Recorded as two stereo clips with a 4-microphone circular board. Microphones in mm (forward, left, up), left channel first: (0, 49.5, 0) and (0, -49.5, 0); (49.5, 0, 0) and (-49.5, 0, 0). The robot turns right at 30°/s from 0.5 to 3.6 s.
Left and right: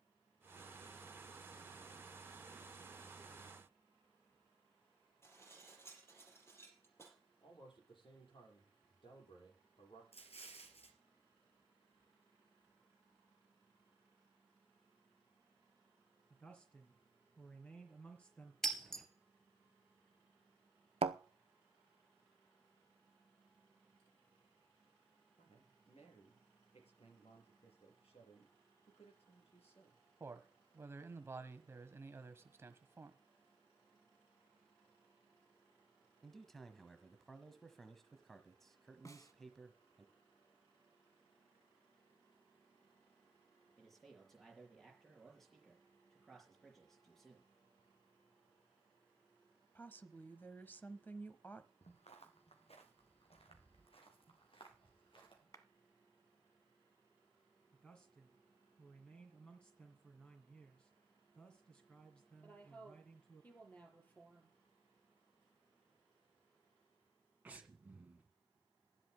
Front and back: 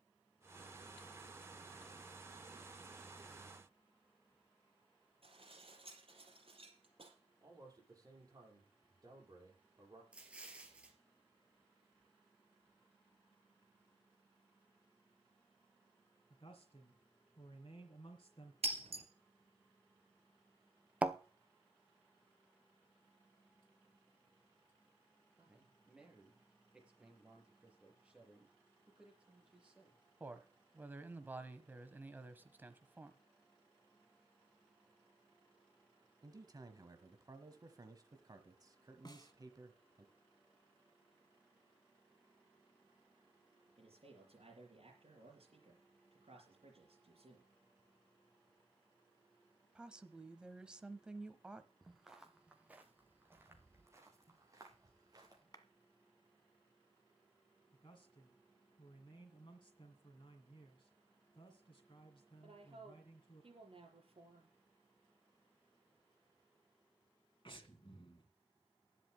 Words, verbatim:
Almost at the same time, Dalbray arrived. Augustine, who remained amongst them, Mary, exclaimed Monte Cristo, shuddering, who could have told you so? Or whether in the body there is any other substantial form. In due time, however, the parlors were furnished with carpets, curtains, paper, and... It is fatal to either the actor or the speaker to cross his bridges too soon. Possibly there is something you ought... Augustine, who remained amongst them for nine years, thus describes them but I in hope writing to a... he will now reform.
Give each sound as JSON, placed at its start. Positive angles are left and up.
{"t": 5.2, "sound": "dishes clattering", "azimuth_deg": 155, "distance_m": 4.5}
{"t": 7.4, "sound": "a man speaking", "azimuth_deg": 125, "distance_m": 7.0}
{"t": 10.1, "sound": "an explosion", "azimuth_deg": 100, "distance_m": 3.0}
{"t": 16.3, "sound": "a man speaking", "azimuth_deg": 20, "distance_m": 2.0}
{"t": 18.6, "sound": "breaking glass", "azimuth_deg": 175, "distance_m": 2.0}
{"t": 21.0, "sound": "a thud", "azimuth_deg": -100, "distance_m": 0.7}
{"t": 25.4, "sound": "a man speaking", "azimuth_deg": 100, "distance_m": 5.5}
{"t": 30.2, "sound": "a man speaking", "azimuth_deg": -130, "distance_m": 1.2}
{"t": 36.2, "sound": "a man speaking", "azimuth_deg": 175, "distance_m": 1.2}
{"t": 39.0, "sound": "a snare drum", "azimuth_deg": 40, "distance_m": 0.8}
{"t": 43.8, "sound": "a man speaking", "azimuth_deg": 175, "distance_m": 4.5}
{"t": 49.8, "sound": "a woman speaking", "azimuth_deg": 120, "distance_m": 1.0}
{"t": 51.8, "sound": "footsteps", "azimuth_deg": 90, "distance_m": 3.0}
{"t": 55.5, "sound": "a clap", "azimuth_deg": 40, "distance_m": 1.3}
{"t": 57.7, "sound": "a man speaking", "azimuth_deg": 10, "distance_m": 2.0}
{"t": 62.4, "sound": "a woman speaking", "azimuth_deg": 160, "distance_m": 5.0}
{"t": 67.5, "sound": "breathing", "azimuth_deg": -20, "distance_m": 2.0}